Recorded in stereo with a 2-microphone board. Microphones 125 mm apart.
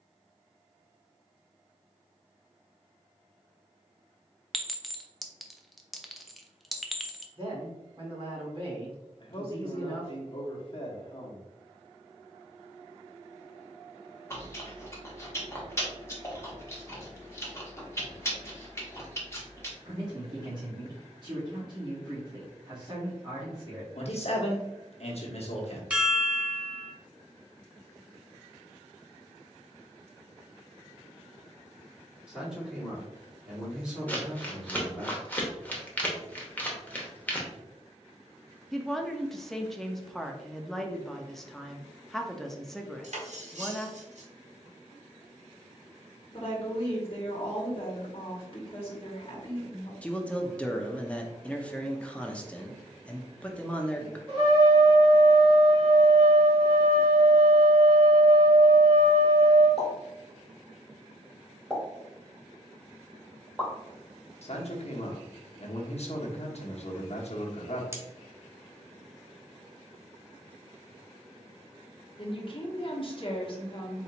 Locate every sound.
4.5 s a clink: centre (ahead or behind), 0.5 m
7.4 s a man speaking: 45° right (ahead or behind), 1.8 m
9.2 s a man speaking: 40° left (ahead or behind), 1.3 m
14.3 s chewing: 20° left (ahead or behind), 1.1 m
19.8 s a man speaking: 35° right (ahead or behind), 1.6 m
23.9 s a man speaking: 55° left (ahead or behind), 1.2 m
25.9 s a chime: 15° right (ahead or behind), 1.6 m
32.3 s a man speaking: 5° right (ahead or behind), 1.7 m
34.1 s crumpling: 15° left (ahead or behind), 1.0 m
38.7 s a woman speaking: centre (ahead or behind), 0.6 m
43.0 s cutlery clinking: 70° right (ahead or behind), 1.0 m
46.3 s a woman speaking: 40° left (ahead or behind), 1.0 m
50.0 s a man speaking: 10° left (ahead or behind), 0.6 m
54.3 s a trumpet: 40° right (ahead or behind), 1.8 m
59.8 s a pop: centre (ahead or behind), 1.9 m
64.4 s a man speaking: 55° left (ahead or behind), 1.0 m
67.9 s cutlery clinking: 20° right (ahead or behind), 0.8 m
72.2 s a woman speaking: 45° left (ahead or behind), 1.1 m